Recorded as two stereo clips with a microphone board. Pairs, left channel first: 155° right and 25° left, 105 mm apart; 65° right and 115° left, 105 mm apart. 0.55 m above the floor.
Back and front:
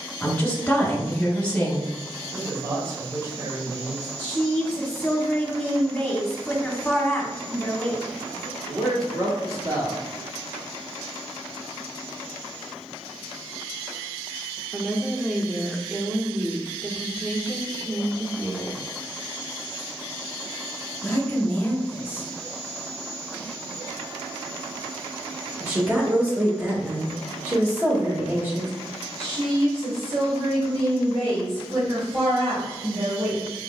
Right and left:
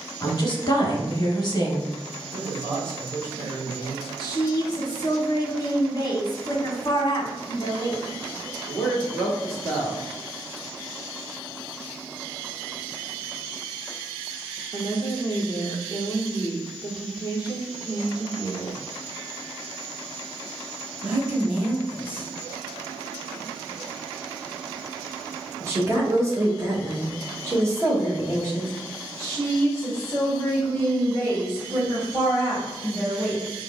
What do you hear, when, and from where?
0.2 s a woman speaking: 85° right, 1.2 m
2.3 s a man speaking: 65° left, 1.8 m
4.2 s a woman speaking: 75° right, 1.4 m
8.7 s a man speaking: 15° left, 1.3 m
14.7 s a woman speaking: 50° right, 0.8 m
21.0 s a woman speaking: 170° left, 1.2 m
25.6 s a woman speaking: 80° left, 1.2 m
29.2 s a woman speaking: 55° left, 2.0 m